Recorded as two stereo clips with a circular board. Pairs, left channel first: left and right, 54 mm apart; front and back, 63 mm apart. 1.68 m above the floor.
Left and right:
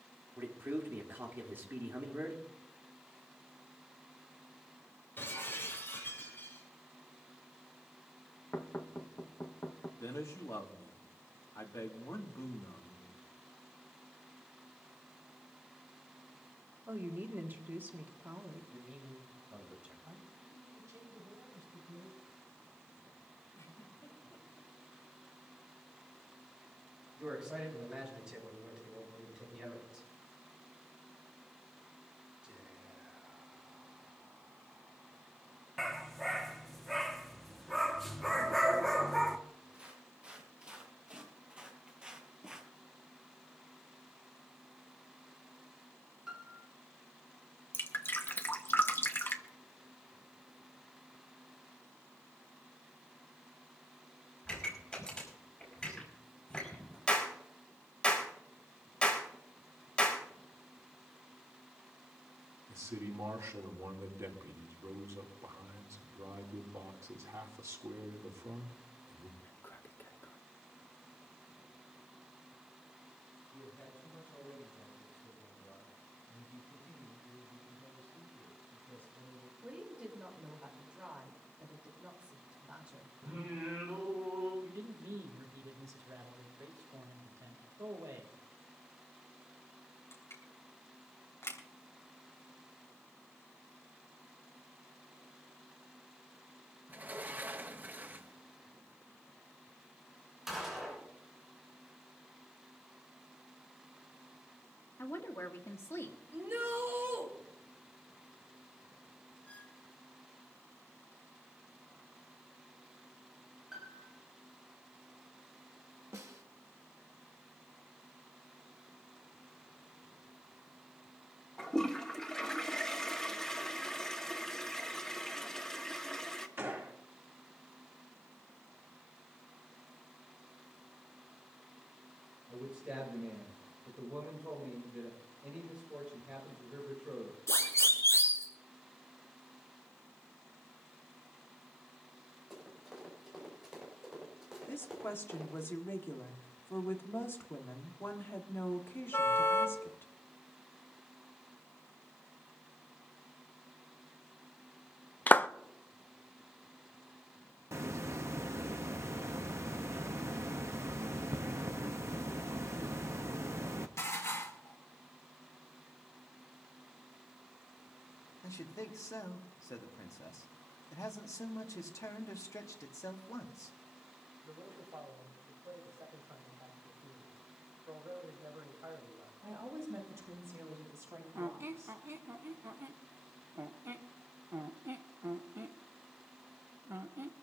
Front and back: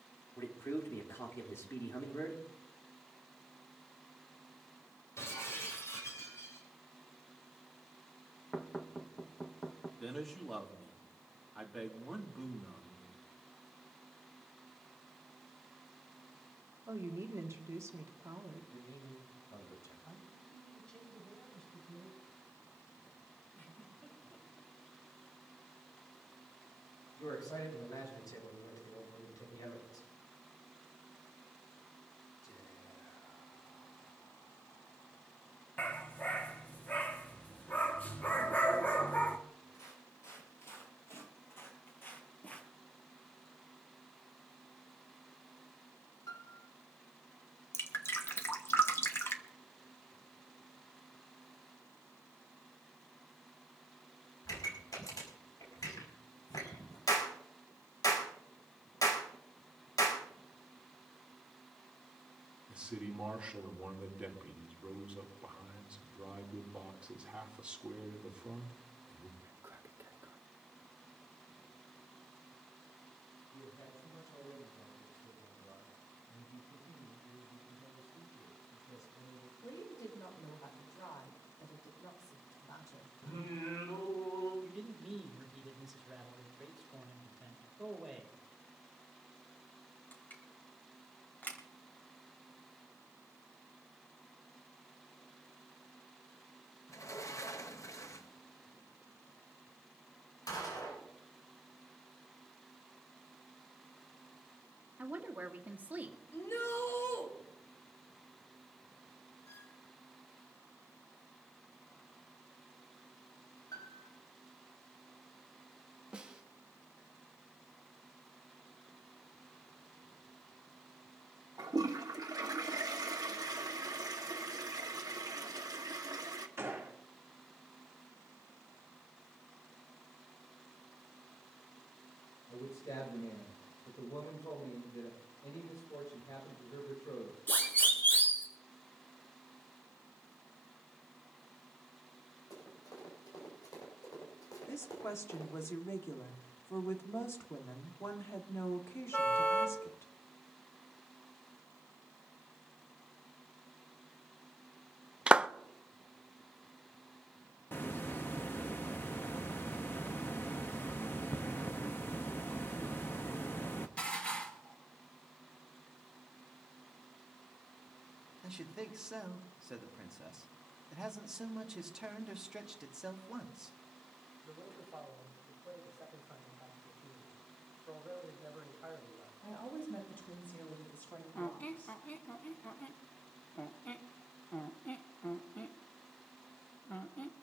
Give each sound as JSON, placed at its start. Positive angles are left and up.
{"t": 0.4, "sound": "a man speaking", "azimuth_deg": -45, "distance_m": 3.0}
{"t": 5.2, "sound": "breaking glass", "azimuth_deg": 40, "distance_m": 8.5}
{"t": 8.5, "sound": "knocking", "azimuth_deg": 70, "distance_m": 1.0}
{"t": 10.0, "sound": "a man speaking", "azimuth_deg": 85, "distance_m": 2.0}
{"t": 16.9, "sound": "a woman speaking", "azimuth_deg": -140, "distance_m": 1.8}
{"t": 18.7, "sound": "a man speaking", "azimuth_deg": -25, "distance_m": 3.0}
{"t": 20.1, "sound": "a man speaking", "azimuth_deg": -75, "distance_m": 4.5}
{"t": 23.5, "sound": "a giggle", "azimuth_deg": 60, "distance_m": 8.5}
{"t": 27.2, "sound": "a man speaking", "azimuth_deg": -15, "distance_m": 7.5}
{"t": 32.4, "sound": "whispering", "azimuth_deg": -20, "distance_m": 7.5}
{"t": 35.8, "sound": "a dog barking", "azimuth_deg": 10, "distance_m": 1.2}
{"t": 39.7, "sound": "footsteps", "azimuth_deg": -25, "distance_m": 3.5}
{"t": 46.3, "sound": "a piano", "azimuth_deg": -15, "distance_m": 2.0}
{"t": 47.7, "sound": "dripping", "azimuth_deg": 45, "distance_m": 1.3}
{"t": 54.5, "sound": "a pop", "azimuth_deg": 15, "distance_m": 5.5}
{"t": 57.1, "sound": "a clap", "azimuth_deg": 20, "distance_m": 4.0}
{"t": 62.7, "sound": "a man speaking", "azimuth_deg": -110, "distance_m": 2.5}
{"t": 69.4, "sound": "whispering", "azimuth_deg": 135, "distance_m": 1.8}
{"t": 73.5, "sound": "a man speaking", "azimuth_deg": 30, "distance_m": 9.5}
{"t": 79.6, "sound": "a woman speaking", "azimuth_deg": -20, "distance_m": 3.5}
{"t": 83.2, "sound": "singing", "azimuth_deg": -30, "distance_m": 9.0}
{"t": 84.6, "sound": "a man speaking", "azimuth_deg": -95, "distance_m": 3.0}
{"t": 90.1, "sound": "crushing", "azimuth_deg": 60, "distance_m": 3.5}
{"t": 96.9, "sound": "a sliding door", "azimuth_deg": -35, "distance_m": 0.8}
{"t": 100.5, "sound": "a gunshot", "azimuth_deg": -10, "distance_m": 6.5}
{"t": 105.0, "sound": "a woman speaking", "azimuth_deg": 115, "distance_m": 2.0}
{"t": 106.3, "sound": "a shout", "azimuth_deg": -45, "distance_m": 4.5}
{"t": 109.5, "sound": "a squeak", "azimuth_deg": 40, "distance_m": 2.5}
{"t": 113.7, "sound": "a piano", "azimuth_deg": -5, "distance_m": 4.0}
{"t": 116.1, "sound": "a snare drum", "azimuth_deg": -110, "distance_m": 1.5}
{"t": 121.6, "sound": "a toilet flushing", "azimuth_deg": 170, "distance_m": 1.4}
{"t": 126.6, "sound": "a gunshot", "azimuth_deg": -135, "distance_m": 2.5}
{"t": 132.5, "sound": "a man speaking", "azimuth_deg": -25, "distance_m": 3.0}
{"t": 137.5, "sound": "a siren", "azimuth_deg": 60, "distance_m": 5.5}
{"t": 142.5, "sound": "running footsteps", "azimuth_deg": -10, "distance_m": 9.0}
{"t": 144.7, "sound": "a woman speaking", "azimuth_deg": 45, "distance_m": 1.5}
{"t": 149.1, "sound": "a car horn", "azimuth_deg": 60, "distance_m": 4.0}
{"t": 155.3, "sound": "a clap", "azimuth_deg": 120, "distance_m": 0.5}
{"t": 157.7, "sound": "a hiss", "azimuth_deg": -55, "distance_m": 0.9}
{"t": 164.0, "sound": "dishes clattering", "azimuth_deg": 70, "distance_m": 1.7}
{"t": 168.4, "sound": "a man speaking", "azimuth_deg": 100, "distance_m": 1.3}
{"t": 174.4, "sound": "a man speaking", "azimuth_deg": -100, "distance_m": 4.0}
{"t": 179.4, "sound": "a woman speaking", "azimuth_deg": -60, "distance_m": 6.5}
{"t": 181.3, "sound": "a squeak", "azimuth_deg": -60, "distance_m": 0.8}